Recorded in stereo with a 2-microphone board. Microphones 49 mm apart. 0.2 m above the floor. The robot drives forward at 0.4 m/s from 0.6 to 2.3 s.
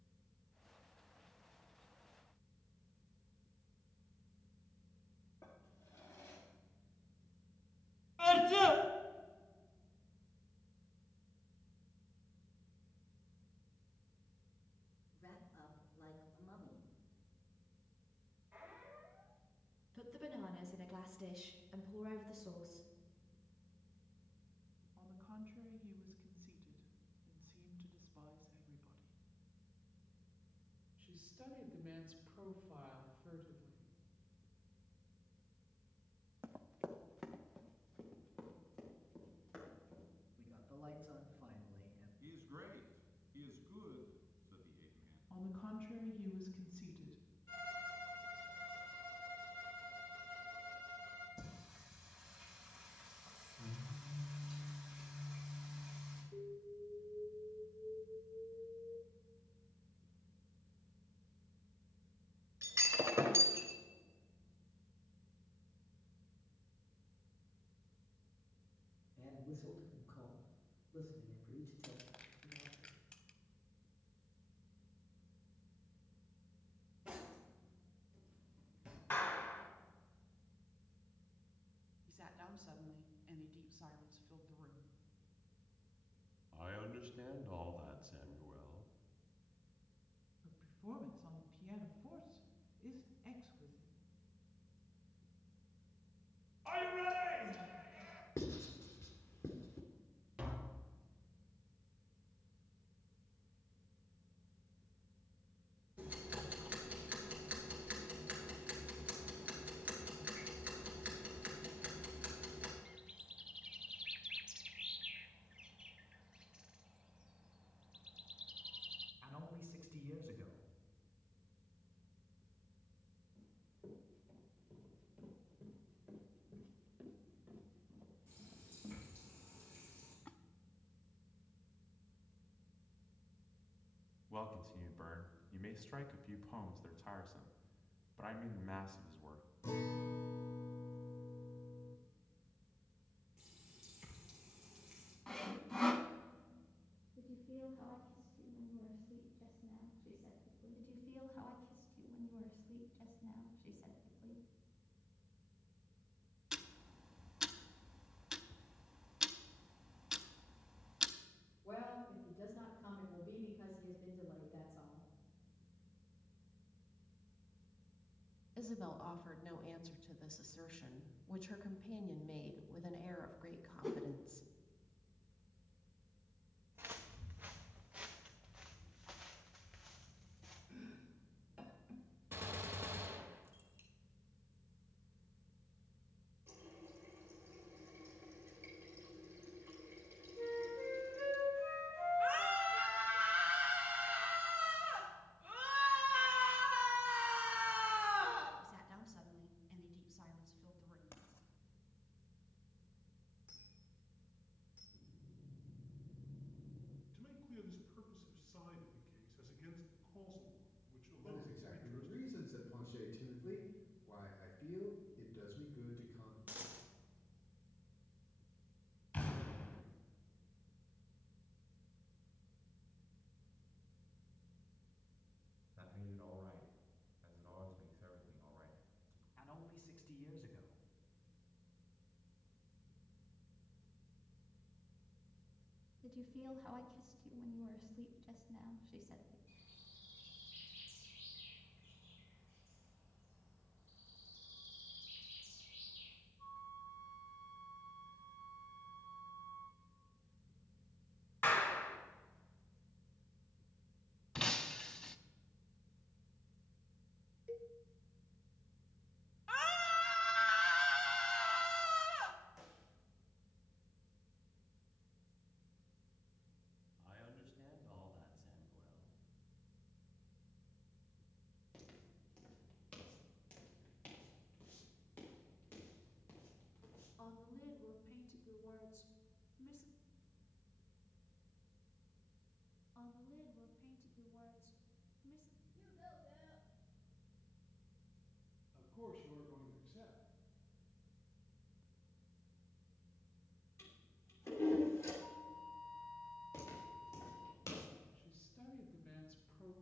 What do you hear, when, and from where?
5.4 s a drawer: 70° left (ahead or behind), 3 m
8.2 s a scream: 15° left (ahead or behind), 1.2 m
15.1 s a woman speaking: 65° left (ahead or behind), 3 m
18.5 s a squeak: 25° right (ahead or behind), 3 m
19.9 s a woman speaking: 5° right (ahead or behind), 3 m
25.0 s a woman speaking: 40° right (ahead or behind), 1.6 m
31.0 s a woman speaking: 20° right (ahead or behind), 4 m
36.4 s running footsteps: 50° right (ahead or behind), 0.8 m; by 40.1 s 20° left (ahead or behind), 5 m
40.4 s a man speaking: 30° right (ahead or behind), 2.5 m
42.2 s a man speaking: 60° right (ahead or behind), 2.5 m
45.3 s a woman speaking: 30° left (ahead or behind), 2.0 m
47.5 s a violin: 75° left (ahead or behind), 3 m
51.4 s singing: centre (ahead or behind), 5 m
56.3 s an alarm: 5° right (ahead or behind), 1.8 m
62.6 s breaking glass: 65° right (ahead or behind), 1.4 m
69.2 s a man speaking: 65° left (ahead or behind), 5 m
71.8 s crushing: 20° left (ahead or behind), 0.8 m
77.0 s cutlery clinking: 20° right (ahead or behind), 2 m
79.1 s a clap: 45° left (ahead or behind), 1.3 m
82.1 s a woman speaking: 25° right (ahead or behind), 1.1 m
86.5 s a man speaking: 25° right (ahead or behind), 1.2 m
90.4 s a woman speaking: 15° right (ahead or behind), 1.8 m
96.7 s a shout: 5° right (ahead or behind), 4.5 m
98.4 s writing: 65° left (ahead or behind), 2.0 m
100.4 s tapping: 20° right (ahead or behind), 3 m
106.0 s ticking: 25° right (ahead or behind), 2.5 m
112.8 s a bird: 20° right (ahead or behind), 0.6 m
119.2 s a man speaking: 45° right (ahead or behind), 2 m
123.3 s running footsteps: 10° right (ahead or behind), 5.5 m; by 129.0 s 45° right (ahead or behind), 3 m
128.3 s a running tap: 50° left (ahead or behind), 5 m
130.2 s a splash: 30° left (ahead or behind), 0.5 m
134.3 s a man speaking: 15° left (ahead or behind), 1.1 m
139.6 s a guitar: 70° left (ahead or behind), 1.5 m
143.4 s a running tap: 10° right (ahead or behind), 3 m
145.3 s sawing: 10° left (ahead or behind), 0.9 m
147.2 s a woman speaking: 55° left (ahead or behind), 3 m
150.8 s a woman speaking: 45° left (ahead or behind), 2 m
156.5 s ticking: 10° right (ahead or behind), 0.5 m
161.6 s a woman speaking: 70° left (ahead or behind), 5.5 m
168.6 s a woman speaking: 20° left (ahead or behind), 1.0 m
173.8 s a whoosh: centre (ahead or behind), 1.5 m
176.8 s footsteps: 50° right (ahead or behind), 1.3 m; by 180.6 s 5° left (ahead or behind), 2.5 m
180.7 s chopping: 20° right (ahead or behind), 3 m
182.3 s a gunshot: 50° right (ahead or behind), 1.0 m
186.5 s a running tap: 50° right (ahead or behind), 2.5 m
190.4 s a flute: 50° left (ahead or behind), 4 m
192.2 s a scream: 30° right (ahead or behind), 3 m
198.6 s a woman speaking: 5° right (ahead or behind), 2 m
201.1 s writing: 55° left (ahead or behind), 1.2 m
203.5 s a dropped coin: 25° right (ahead or behind), 3.5 m
204.9 s breathing: 10° left (ahead or behind), 0.6 m
207.1 s a man speaking: 20° left (ahead or behind), 3.5 m
211.2 s a man speaking: 75° left (ahead or behind), 5.5 m
216.5 s a dropped coin: 35° right (ahead or behind), 1.5 m
219.1 s an explosion: 35° left (ahead or behind), 1.5 m
225.8 s a man speaking: 55° right (ahead or behind), 3 m
229.4 s a man speaking: 35° left (ahead or behind), 1.9 m
236.0 s a woman speaking: 10° right (ahead or behind), 1.7 m
239.5 s a bird: 55° left (ahead or behind), 4.5 m
246.4 s a flute: 70° left (ahead or behind), 3 m
251.4 s a clap: 45° left (ahead or behind), 1.5 m
254.3 s breaking glass: 15° left (ahead or behind), 0.6 m
257.5 s a cowbell: 30° right (ahead or behind), 1.0 m
259.5 s a scream: 15° left (ahead or behind), 1.0 m
262.6 s a snare drum: 5° right (ahead or behind), 2.5 m
267.0 s a man speaking: 15° right (ahead or behind), 1.6 m
271.7 s footsteps: 15° left (ahead or behind), 4 m; by 277.1 s 55° left (ahead or behind), 5 m
277.2 s a woman speaking: 60° left (ahead or behind), 2 m
282.9 s a woman speaking: 50° left (ahead or behind), 2 m
285.8 s a child speaking: 10° left (ahead or behind), 5 m
288.7 s a man speaking: 25° left (ahead or behind), 3.5 m
293.8 s a toilet flushing: 70° left (ahead or behind), 3 m
295.2 s a flute: 5° left (ahead or behind), 0.8 m
296.5 s footsteps: 70° left (ahead or behind), 5.5 m; by 297.9 s 85° left, 6 m
298.1 s a woman speaking: 35° left (ahead or behind), 4 m